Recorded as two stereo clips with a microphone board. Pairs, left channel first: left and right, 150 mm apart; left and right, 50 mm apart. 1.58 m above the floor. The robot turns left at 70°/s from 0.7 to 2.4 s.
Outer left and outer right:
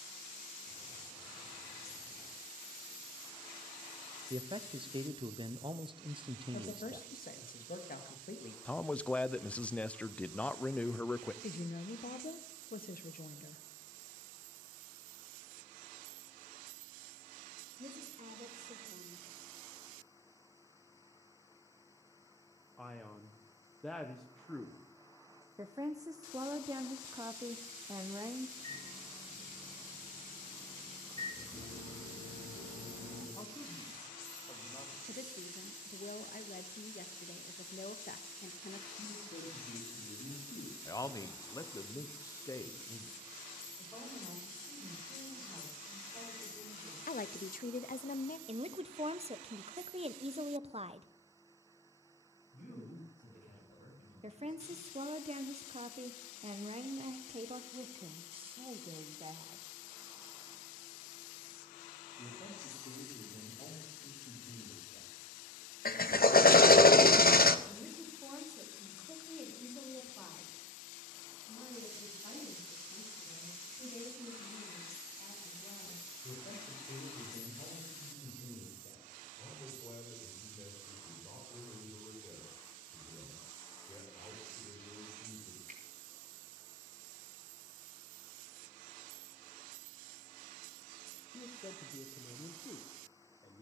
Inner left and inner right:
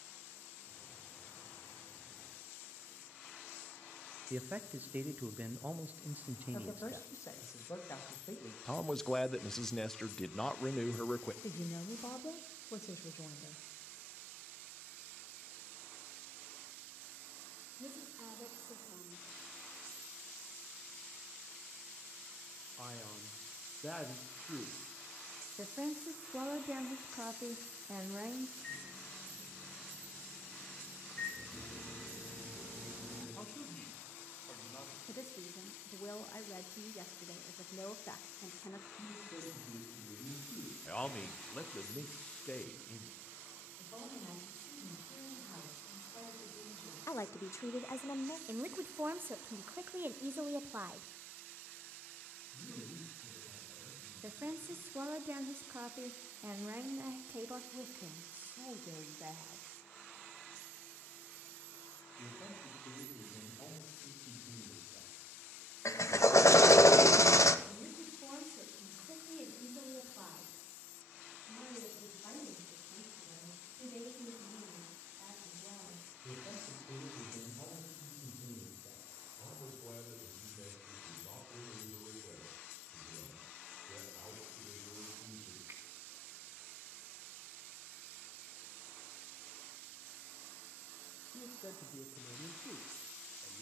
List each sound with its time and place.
4.3 s a man speaking: 35° right (ahead or behind), 0.9 m
6.5 s a man speaking: 75° left (ahead or behind), 1.7 m
8.7 s a man speaking: 10° left (ahead or behind), 0.6 m
11.4 s a woman speaking: 75° left (ahead or behind), 1.1 m
17.8 s a woman speaking: 55° right (ahead or behind), 2 m
22.8 s a man speaking: 5° left (ahead or behind), 1.0 m
25.6 s a woman speaking: 25° right (ahead or behind), 0.7 m
28.6 s a microwave: 25° left (ahead or behind), 6 m
33.4 s a man speaking: 25° left (ahead or behind), 2.5 m
35.1 s a woman speaking: 65° left (ahead or behind), 1.2 m
39.0 s a man speaking: 75° left (ahead or behind), 3 m
40.9 s a man speaking: 20° left (ahead or behind), 1.0 m
43.8 s a woman speaking: 20° left (ahead or behind), 6.5 m
47.1 s a woman speaking: 65° left (ahead or behind), 0.6 m
48.5 s a woman speaking: 45° right (ahead or behind), 0.8 m
52.5 s a man speaking: 65° left (ahead or behind), 8.5 m
54.2 s a woman speaking: 45° right (ahead or behind), 0.8 m
57.7 s a woman speaking: 35° right (ahead or behind), 1.3 m
62.2 s a man speaking: 60° left (ahead or behind), 4 m
65.8 s a drill: 80° left, 0.9 m
67.7 s a woman speaking: centre (ahead or behind), 4 m
71.5 s a woman speaking: 50° left (ahead or behind), 9.5 m
76.2 s a man speaking: 85° left, 5 m
79.3 s a man speaking: 15° left (ahead or behind), 8 m
85.7 s a finger snap: 60° right (ahead or behind), 3.5 m
91.3 s a man speaking: 30° left (ahead or behind), 1.0 m